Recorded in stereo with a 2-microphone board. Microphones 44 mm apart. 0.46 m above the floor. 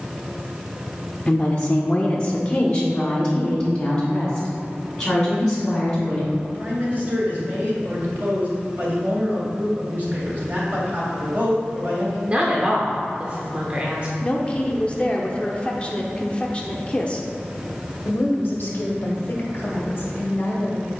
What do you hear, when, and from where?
1.3 s a woman speaking: 15° left (ahead or behind), 0.8 m; by 6.3 s 10° left (ahead or behind), 4.5 m
6.4 s a man speaking: 35° right (ahead or behind), 1.7 m
12.3 s a woman speaking: 30° right (ahead or behind), 0.8 m
14.2 s a woman speaking: 25° left (ahead or behind), 0.8 m
18.1 s a woman speaking: 40° left (ahead or behind), 0.9 m